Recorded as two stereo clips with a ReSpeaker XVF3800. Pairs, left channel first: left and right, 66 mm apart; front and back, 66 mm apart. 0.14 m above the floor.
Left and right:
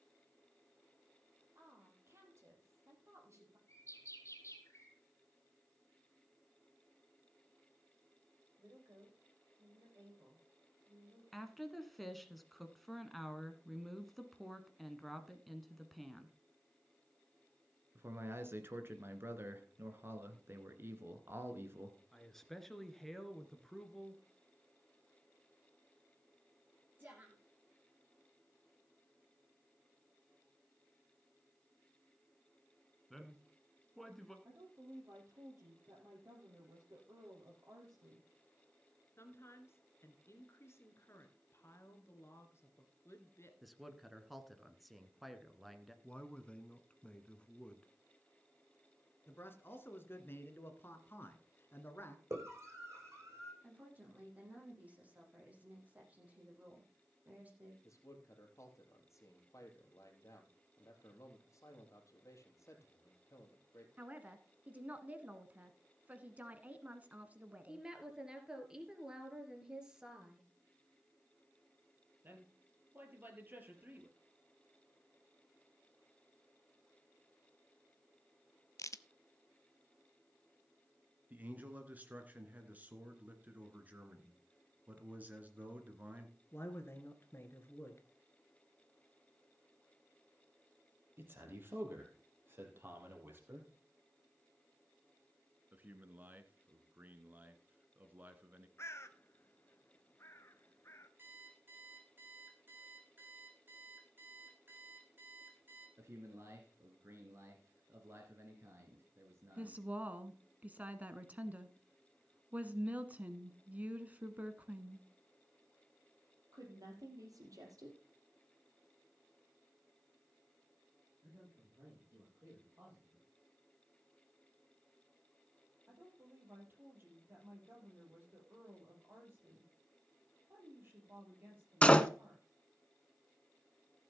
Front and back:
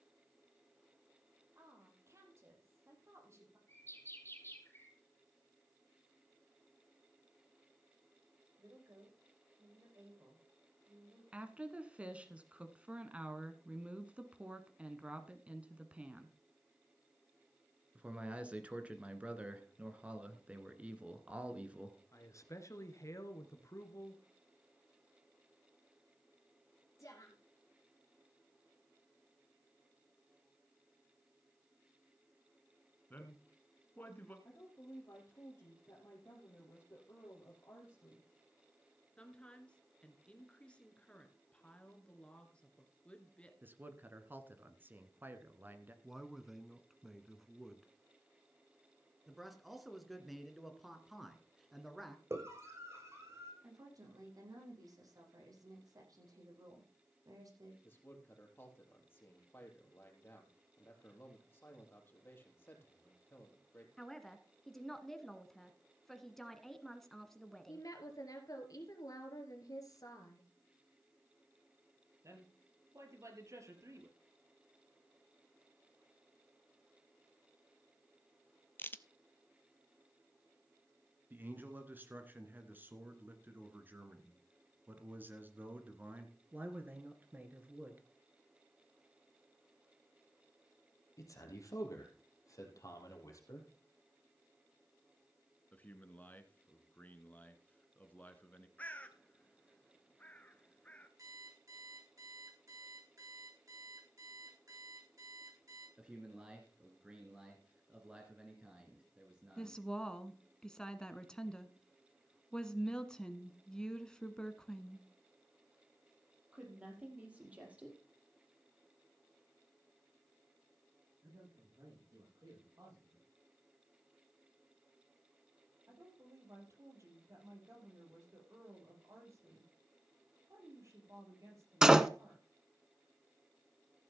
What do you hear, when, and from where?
1.6 s a woman speaking: 135° right, 4 m; by 3.6 s 130° right, 5.5 m
3.7 s a bird: 55° left, 4 m
8.6 s a woman speaking: 135° right, 7.5 m
11.3 s a woman speaking: 175° left, 1.1 m
17.9 s a man speaking: 120° right, 1.7 m
22.1 s a man speaking: 10° left, 1.7 m
27.0 s a woman speaking: 35° right, 3 m
33.1 s a man speaking: 15° left, 1.6 m
34.5 s a woman speaking: 45° right, 3.5 m
39.2 s a woman speaking: 70° left, 2.5 m
43.6 s a man speaking: straight behind, 1.3 m
46.0 s a man speaking: 105° left, 1.0 m
49.3 s a man speaking: 90° left, 2.0 m
52.3 s a scream: 135° right, 7.5 m
53.6 s a woman speaking: 155° right, 7 m
57.8 s a man speaking: 55° left, 3 m
64.0 s a man speaking: 80° right, 1.2 m
67.7 s a woman speaking: 10° right, 3 m
72.2 s a man speaking: 145° right, 3.5 m
78.8 s a crack: 55° left, 0.6 m
81.3 s a man speaking: 140° right, 2 m
86.5 s a man speaking: 125° left, 2 m
91.2 s a man speaking: 35° right, 3.5 m
95.7 s a man speaking: 45° right, 1.5 m
98.8 s a bird: 60° left, 1.1 m
101.2 s an alarm clock: 145° right, 4.5 m
106.0 s a man speaking: 115° right, 2 m
109.6 s a woman speaking: 65° right, 1.1 m
116.5 s a woman speaking: 110° right, 5 m
121.2 s a man speaking: 140° right, 7 m
125.9 s a woman speaking: 140° right, 5 m
131.8 s a door slam: 120° left, 0.7 m